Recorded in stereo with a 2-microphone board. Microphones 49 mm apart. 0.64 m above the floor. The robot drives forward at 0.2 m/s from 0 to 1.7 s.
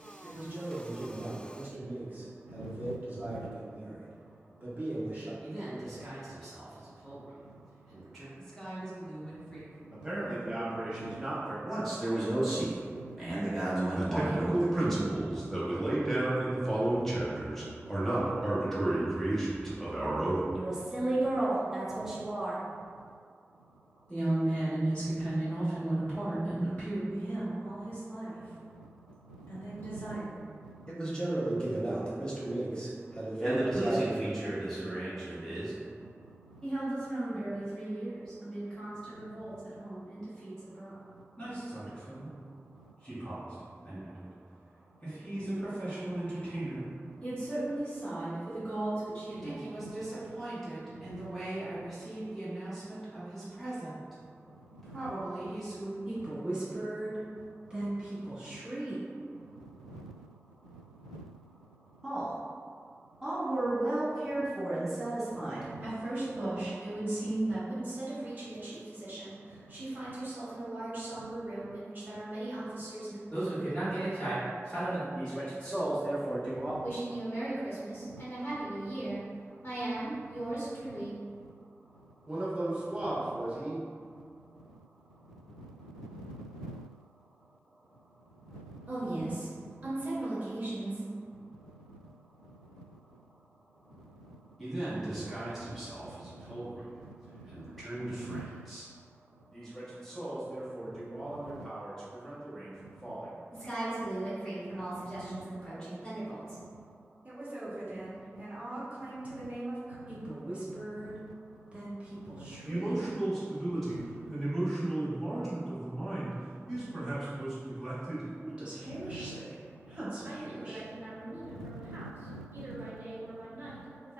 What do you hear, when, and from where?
0.2 s a man speaking: 40° right (ahead or behind), 0.7 m; by 5.3 s 35° right (ahead or behind), 0.8 m
5.4 s a man speaking: 5° left (ahead or behind), 1.6 m
8.4 s a woman speaking: 15° left (ahead or behind), 0.6 m
9.9 s a man speaking: 15° right (ahead or behind), 0.7 m
11.7 s a man speaking: centre (ahead or behind), 1.0 m
13.9 s a man speaking: 5° left (ahead or behind), 0.6 m
20.6 s a woman speaking: 10° right (ahead or behind), 0.5 m
24.1 s a woman speaking: 25° left (ahead or behind), 1.4 m
27.1 s a woman speaking: 35° left (ahead or behind), 1.0 m
30.9 s a man speaking: 20° left (ahead or behind), 0.6 m
33.4 s a man speaking: 5° left (ahead or behind), 0.9 m
36.6 s a woman speaking: 15° left (ahead or behind), 1.0 m
41.4 s a man speaking: 25° left (ahead or behind), 1.3 m
47.2 s a woman speaking: 20° left (ahead or behind), 0.9 m
49.4 s a woman speaking: 5° left (ahead or behind), 0.6 m
56.1 s a woman speaking: 15° right (ahead or behind), 1.0 m
62.0 s a woman speaking: 5° right (ahead or behind), 0.8 m
65.8 s a woman speaking: 35° right (ahead or behind), 1.1 m
67.7 s a woman speaking: 40° right (ahead or behind), 0.9 m
73.3 s a man speaking: 30° left (ahead or behind), 0.8 m
75.1 s a man speaking: 20° left (ahead or behind), 1.2 m
76.8 s a woman speaking: 45° left (ahead or behind), 0.8 m
82.3 s a man speaking: 20° right (ahead or behind), 0.5 m
88.9 s a woman speaking: 35° right (ahead or behind), 0.7 m
94.6 s a man speaking: centre (ahead or behind), 0.9 m
99.5 s a man speaking: 10° left (ahead or behind), 0.7 m
103.5 s a woman speaking: 15° left (ahead or behind), 1.4 m
107.2 s a woman speaking: 30° right (ahead or behind), 0.8 m
110.1 s a woman speaking: 25° right (ahead or behind), 0.6 m
112.6 s a man speaking: 5° left (ahead or behind), 0.9 m
118.4 s a woman speaking: 25° right (ahead or behind), 0.7 m
120.2 s a woman speaking: 45° right (ahead or behind), 0.8 m